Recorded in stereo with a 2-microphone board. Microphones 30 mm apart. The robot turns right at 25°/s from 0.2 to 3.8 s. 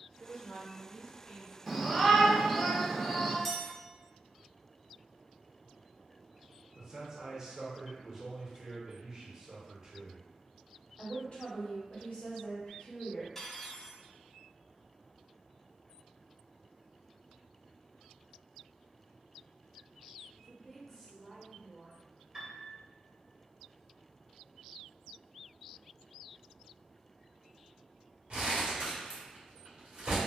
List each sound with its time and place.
0.2 s a woman speaking: 80° left, 1.6 m; by 1.5 s 110° left, 1.6 m
1.7 s a shout: centre (ahead or behind), 0.7 m; by 3.4 s 15° left (ahead or behind), 0.7 m
3.5 s a chime: 15° left (ahead or behind), 0.8 m
6.8 s a man speaking: 20° right (ahead or behind), 1.0 m
11.0 s a woman speaking: 45° left (ahead or behind), 1.1 m
13.3 s cutlery clinking: 10° left (ahead or behind), 1.0 m
20.3 s a woman speaking: 10° left (ahead or behind), 1.0 m
22.3 s a piano: 15° right (ahead or behind), 1.0 m
28.3 s crumpling: 40° right (ahead or behind), 1.3 m